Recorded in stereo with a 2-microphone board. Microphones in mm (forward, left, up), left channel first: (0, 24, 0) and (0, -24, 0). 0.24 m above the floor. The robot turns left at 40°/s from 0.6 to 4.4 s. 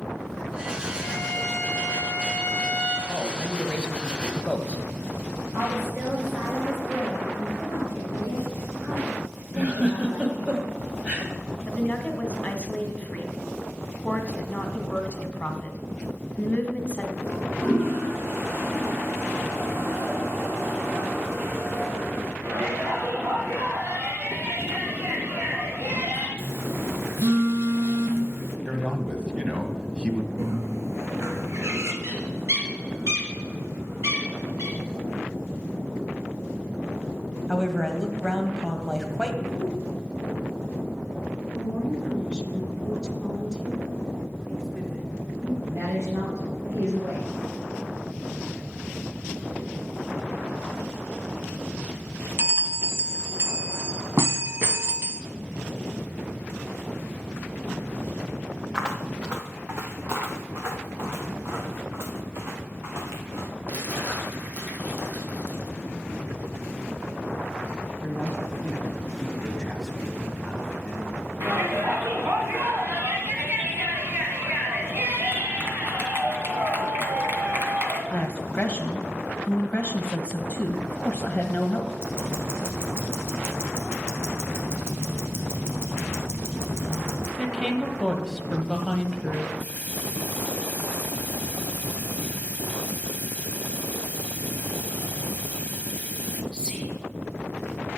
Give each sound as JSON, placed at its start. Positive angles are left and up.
{"t": 1.0, "sound": "a violin", "azimuth_deg": 110, "distance_m": 1.1}
{"t": 3.1, "sound": "a man speaking", "side_deg": 5, "distance_m": 1.1}
{"t": 5.5, "sound": "a woman speaking", "side_deg": -50, "distance_m": 4.0}
{"t": 7.6, "sound": "a woman speaking", "side_deg": -70, "distance_m": 5.0}
{"t": 9.5, "sound": "a giggle", "side_deg": -30, "distance_m": 1.5}
{"t": 11.7, "sound": "a woman speaking", "side_deg": 30, "distance_m": 1.6}
{"t": 17.2, "sound": "a toilet flushing", "side_deg": -45, "distance_m": 5.0}
{"t": 22.4, "sound": "a shout", "side_deg": -55, "distance_m": 3.0}
{"t": 26.4, "sound": "a phone buzzing", "side_deg": -55, "distance_m": 1.7}
{"t": 28.6, "sound": "a man speaking", "side_deg": -20, "distance_m": 1.4}
{"t": 30.4, "sound": "a bird", "side_deg": -70, "distance_m": 1.6}
{"t": 32.0, "sound": "a bird", "side_deg": -70, "distance_m": 3.0}
{"t": 37.5, "sound": "a woman speaking", "side_deg": -10, "distance_m": 1.4}
{"t": 41.5, "sound": "a woman speaking", "side_deg": -15, "distance_m": 3.0}
{"t": 45.7, "sound": "a woman speaking", "side_deg": -75, "distance_m": 5.0}
{"t": 52.4, "sound": "a bell", "side_deg": -55, "distance_m": 0.6}
{"t": 58.7, "sound": "footsteps", "side_deg": -20, "distance_m": 2.5}
{"t": 63.7, "sound": "crumpling", "side_deg": -45, "distance_m": 4.0}
{"t": 68.0, "sound": "a man speaking", "side_deg": 5, "distance_m": 1.2}
{"t": 71.4, "sound": "a shout", "side_deg": -50, "distance_m": 2.5}
{"t": 78.1, "sound": "a woman speaking", "side_deg": 25, "distance_m": 1.0}
{"t": 82.0, "sound": "ticking", "side_deg": -60, "distance_m": 1.8}
{"t": 87.4, "sound": "a woman speaking", "side_deg": -5, "distance_m": 1.0}
{"t": 89.6, "sound": "a running tap", "side_deg": 30, "distance_m": 0.7}
{"t": 96.5, "sound": "whispering", "side_deg": -25, "distance_m": 4.0}